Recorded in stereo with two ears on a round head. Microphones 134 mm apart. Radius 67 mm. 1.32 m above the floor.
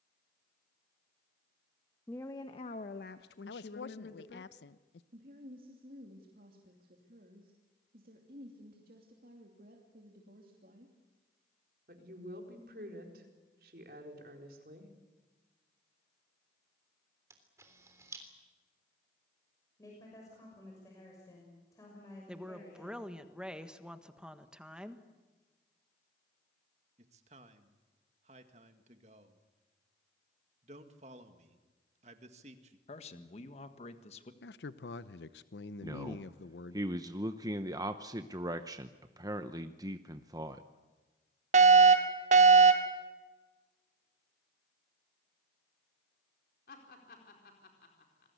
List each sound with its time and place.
2.1 s a woman speaking: 10° left (ahead or behind), 1.1 m; by 4.5 s 70° left (ahead or behind), 2 m
3.5 s a woman speaking: 85° left, 0.8 m
5.1 s a woman speaking: 60° right (ahead or behind), 2.5 m
11.9 s a woman speaking: 65° right (ahead or behind), 4.5 m
17.3 s a camera shutter: 20° right (ahead or behind), 3.5 m
19.8 s a woman speaking: 20° left (ahead or behind), 6.5 m
22.3 s a woman speaking: 5° right (ahead or behind), 1.4 m
27.0 s a man speaking: 45° right (ahead or behind), 2 m
32.9 s a man speaking: 40° left (ahead or behind), 1.6 m
34.4 s a man speaking: 85° left, 0.9 m
35.8 s a man speaking: 25° right (ahead or behind), 0.9 m
41.5 s a fire alarm: 50° right (ahead or behind), 1.8 m
46.7 s laughter: 60° left (ahead or behind), 4 m